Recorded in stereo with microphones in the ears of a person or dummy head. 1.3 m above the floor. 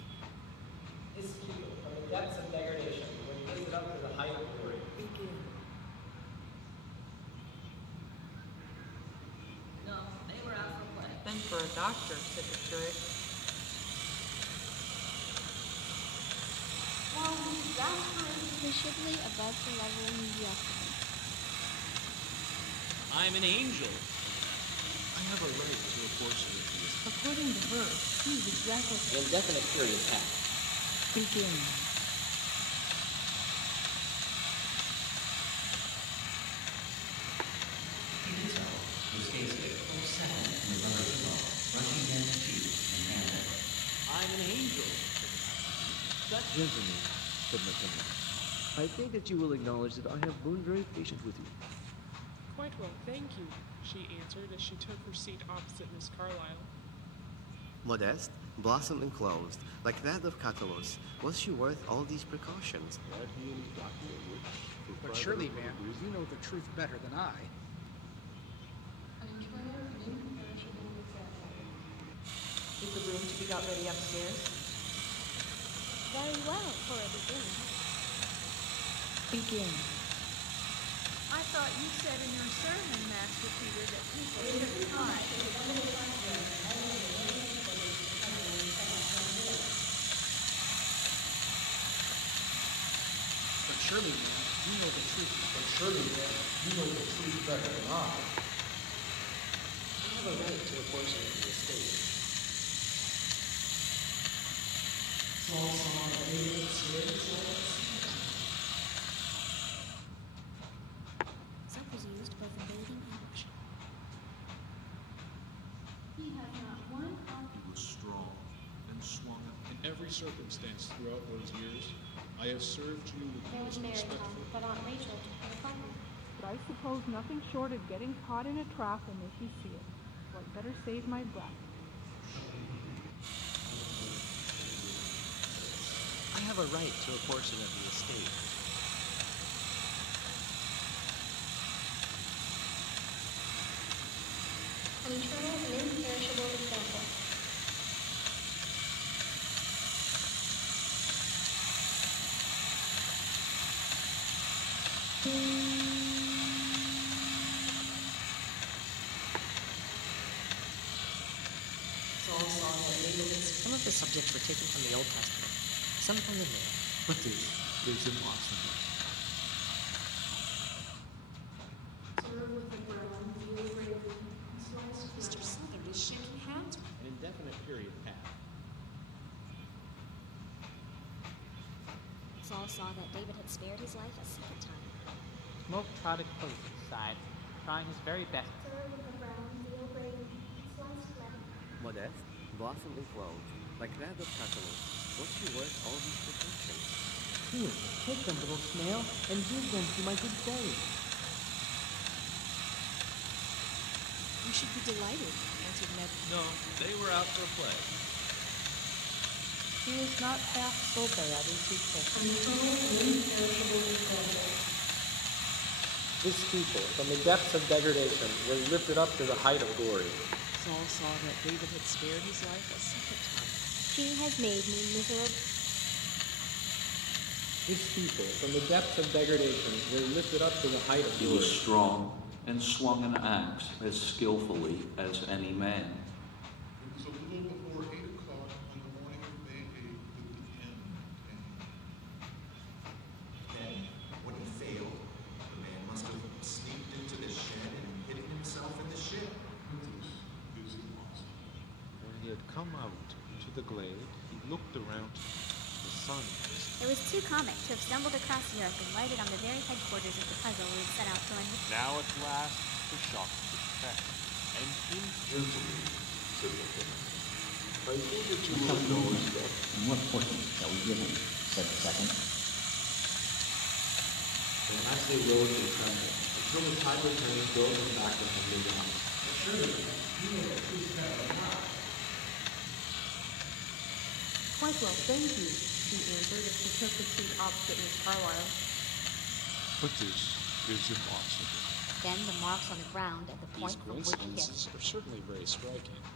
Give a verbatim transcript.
is futile. From the depths of degradation, when he lifts it up to the height of glory. No, they were out for play. Then for a doctor, said the curate. Well, that's appreciably above the level of mediocrity. I'm an angel. I have a right to a portion of this. According to her, he's exactly the indefinite period passed. Begin. Picasso was gazing full sad in his other pillow, brushing his teeth and hair. I'm an angel. That gentleman, said Matilda, I think that you will acknowledge that I have been very patient with you. Quite well, thank you, she answered as she took her seat opposite Miss Carlyle. Modest, blossom enclosed, like that of Catullus, was she worth all these precautions? But surely, ma'am, you know the truth better than I. Is the room to be got ready upstairs? Very well, for a beginning. Begin. I thought you said in your sermon, Master Peter, that people shouldn't hide. But surely, you know the truth. But surely, you know the truth better than I. I have a right to a portion of the estate. So, someone able to Sup was used both in bathing and washing. He had not one of He was strong and swung up. In every circumstance throughout those years, I have served you with the most respectful. But Aunt Rachel took her home. But I suppose nothing short of getting caught in a trap will make you see it. So I'd better save my breath. I have a right to a portion of the estate. An eternal and imperishable example. Some of the subjects were taken from the Old Testament, some from the New. But this is impossible. Serve with the brown, deal bravely, and slice. Mister Southern is shaking hands. An indefinite period passed. Saul saw that David had spared his life a second time. Smoke trotted close to his side, trying his very best. Serve with the brown, deal bravely, and slice lemon. Modest, blossom enclosed, like that of Catullus, was she worth all these precautions? Here, take them, little snail, and give them to my good fairy. You should be delighted, answered Ned. No, they were out for play. He is not half so bad as he said. This people, from the depths of degradation, were lifted up to the height of glory. Saul saw that David had spared his life a second time. He has made me miserable. This people, from the depths of degradation, were lifted up to the height of glory. He was strong and swung an axe as skillfully as any man. It was a little before eight o'clock on the morning of May eighth that the end came. Then, when he failed, the man must have sneaked into the shed and hidden himself in the ship. When he had come out into the glade, he looked around. The sun was... It was too comic to have stumbled across Europe and lighted on the very headquarters of the puzzle we had set out to unwick. Now at last the shock was effect, and in... Gentlemen, said the king, I think that you will know that... And what portion shall we give him, said the second. Then I say roll to the country, until the time returning goes him back to him the young. Surely, you know the truth better than I. Quite well, thank you, she answered as she took the seat opposite Miss Carlyle. But this is impossible. Then the marks on the ground at the point from which he hit. These coincidences are certainly very striking.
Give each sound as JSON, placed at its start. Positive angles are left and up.
{"t": 1.1, "sound": "a man speaking", "side_deg": 35, "distance_m": 7.5}
{"t": 5.0, "sound": "a woman speaking", "side_deg": -10, "distance_m": 4.5}
{"t": 9.8, "sound": "a man speaking", "side_deg": -60, "distance_m": 3.5}
{"t": 11.2, "sound": "a woman speaking", "side_deg": 0, "distance_m": 2.5}
{"t": 17.1, "sound": "a woman speaking", "side_deg": -20, "distance_m": 4.5}
{"t": 18.6, "sound": "a woman speaking", "side_deg": 35, "distance_m": 0.6}
{"t": 23.1, "sound": "a man speaking", "side_deg": -45, "distance_m": 0.8}
{"t": 25.1, "sound": "a man speaking", "side_deg": -65, "distance_m": 1.9}
{"t": 27.1, "sound": "a woman speaking", "side_deg": -20, "distance_m": 1.6}
{"t": 29.1, "sound": "a man speaking", "side_deg": -25, "distance_m": 1.3}
{"t": 31.1, "sound": "a woman speaking", "side_deg": 65, "distance_m": 0.5}
{"t": 38.2, "sound": "a man speaking", "side_deg": -50, "distance_m": 8.0}
{"t": 44.1, "sound": "a man speaking", "side_deg": 75, "distance_m": 1.7}
{"t": 46.5, "sound": "a man speaking", "side_deg": 70, "distance_m": 0.6}
{"t": 52.5, "sound": "a woman speaking", "side_deg": -40, "distance_m": 0.9}
{"t": 57.8, "sound": "a man speaking", "side_deg": -75, "distance_m": 0.6}
{"t": 63.1, "sound": "a man speaking", "side_deg": -20, "distance_m": 0.8}
{"t": 65.0, "sound": "a man speaking", "side_deg": 50, "distance_m": 0.8}
{"t": 69.2, "sound": "a woman speaking", "side_deg": 25, "distance_m": 7.5}
{"t": 72.8, "sound": "a woman speaking", "side_deg": 0, "distance_m": 2.0}
{"t": 76.1, "sound": "a woman speaking", "side_deg": 20, "distance_m": 1.0}
{"t": 79.3, "sound": "a woman speaking", "side_deg": 5, "distance_m": 1.2}
{"t": 81.3, "sound": "a woman speaking", "side_deg": -55, "distance_m": 1.1}
{"t": 84.4, "sound": "a woman speaking", "side_deg": -15, "distance_m": 7.0}
{"t": 93.7, "sound": "a man speaking", "side_deg": -75, "distance_m": 1.5}
{"t": 95.5, "sound": "a man speaking", "side_deg": -20, "distance_m": 6.0}
{"t": 100.0, "sound": "a man speaking", "side_deg": -30, "distance_m": 4.0}
{"t": 105.4, "sound": "a woman speaking", "side_deg": -40, "distance_m": 8.0}
{"t": 111.7, "sound": "a woman speaking", "side_deg": -60, "distance_m": 1.3}
{"t": 116.2, "sound": "a woman speaking", "side_deg": -20, "distance_m": 3.5}
{"t": 117.5, "sound": "a man speaking", "side_deg": -80, "distance_m": 1.4}
{"t": 119.7, "sound": "a man speaking", "side_deg": -40, "distance_m": 2.0}
{"t": 123.5, "sound": "a woman speaking", "side_deg": -40, "distance_m": 2.5}
{"t": 126.4, "sound": "a woman speaking", "side_deg": 10, "distance_m": 0.6}
{"t": 132.2, "sound": "a man speaking", "side_deg": -75, "distance_m": 7.0}
{"t": 136.3, "sound": "a man speaking", "side_deg": 85, "distance_m": 0.6}
{"t": 145.0, "sound": "a woman speaking", "side_deg": 0, "distance_m": 5.5}
{"t": 155.2, "sound": "a guitar", "side_deg": 5, "distance_m": 2.5}
{"t": 162.2, "sound": "a woman speaking", "side_deg": 60, "distance_m": 6.5}
{"t": 163.7, "sound": "a man speaking", "side_deg": -65, "distance_m": 0.7}
{"t": 167.1, "sound": "a man speaking", "side_deg": -75, "distance_m": 0.9}
{"t": 172.2, "sound": "a woman speaking", "side_deg": -65, "distance_m": 4.5}
{"t": 175.1, "sound": "a woman speaking", "side_deg": -85, "distance_m": 3.0}
{"t": 177.0, "sound": "a man speaking", "side_deg": -40, "distance_m": 1.5}
{"t": 182.4, "sound": "a woman speaking", "side_deg": 20, "distance_m": 0.9}
{"t": 185.7, "sound": "a man speaking", "side_deg": 15, "distance_m": 0.8}
{"t": 188.6, "sound": "a woman speaking", "side_deg": -20, "distance_m": 5.5}
{"t": 191.8, "sound": "a man speaking", "side_deg": -10, "distance_m": 0.6}
{"t": 197.5, "sound": "a man speaking", "side_deg": -5, "distance_m": 1.3}
{"t": 204.4, "sound": "a woman speaking", "side_deg": -35, "distance_m": 0.5}
{"t": 206.2, "sound": "a man speaking", "side_deg": 50, "distance_m": 1.1}
{"t": 209.9, "sound": "a woman speaking", "side_deg": -15, "distance_m": 1.2}
{"t": 212.1, "sound": "a woman speaking", "side_deg": 70, "distance_m": 6.0}
{"t": 216.2, "sound": "a man speaking", "side_deg": -20, "distance_m": 1.1}
{"t": 220.6, "sound": "a woman speaking", "side_deg": 55, "distance_m": 0.7}
{"t": 223.9, "sound": "a woman speaking", "side_deg": -35, "distance_m": 0.5}
{"t": 227.7, "sound": "a man speaking", "side_deg": -50, "distance_m": 1.2}
{"t": 231.2, "sound": "a man speaking", "side_deg": 35, "distance_m": 2.5}
{"t": 236.8, "sound": "a man speaking", "side_deg": -50, "distance_m": 5.5}
{"t": 243.5, "sound": "a man speaking", "side_deg": -65, "distance_m": 5.5}
{"t": 249.7, "sound": "a man speaking", "side_deg": 65, "distance_m": 9.0}
{"t": 252.0, "sound": "a man speaking", "side_deg": 15, "distance_m": 0.6}
{"t": 256.8, "sound": "a woman speaking", "side_deg": -55, "distance_m": 0.6}
{"t": 261.7, "sound": "a man speaking", "side_deg": 5, "distance_m": 0.6}
{"t": 265.3, "sound": "a man speaking", "side_deg": 30, "distance_m": 4.0}
{"t": 268.5, "sound": "a man speaking", "side_deg": 20, "distance_m": 1.9}
{"t": 274.7, "sound": "a man speaking", "side_deg": 80, "distance_m": 3.0}
{"t": 279.2, "sound": "a man speaking", "side_deg": -60, "distance_m": 9.5}
{"t": 284.5, "sound": "a woman speaking", "side_deg": 55, "distance_m": 1.4}
{"t": 289.8, "sound": "a man speaking", "side_deg": 60, "distance_m": 0.6}
{"t": 292.0, "sound": "a woman speaking", "side_deg": 15, "distance_m": 1.4}
{"t": 293.6, "sound": "a man speaking", "side_deg": -25, "distance_m": 0.8}